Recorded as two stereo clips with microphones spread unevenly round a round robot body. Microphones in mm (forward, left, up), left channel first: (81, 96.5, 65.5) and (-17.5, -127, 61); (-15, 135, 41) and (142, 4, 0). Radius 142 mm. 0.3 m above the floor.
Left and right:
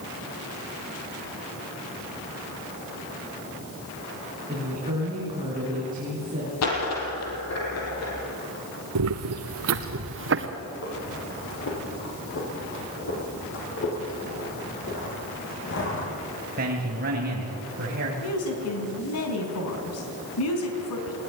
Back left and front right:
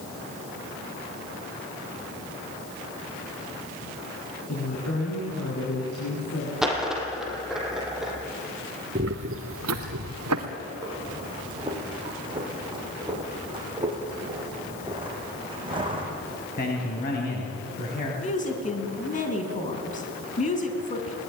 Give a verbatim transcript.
Thank you for running in. We're here. Music in many forms. Music for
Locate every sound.
4.5 s a woman speaking: 175° left, 5 m
6.6 s a dropped coin: 50° left, 5 m
8.9 s footsteps: 100° right, 1.4 m; by 10.5 s 70° right, 2.5 m
10.8 s breathing: 25° left, 6.5 m
16.6 s a man speaking: 165° right, 3 m
18.2 s a woman speaking: 85° left, 4.5 m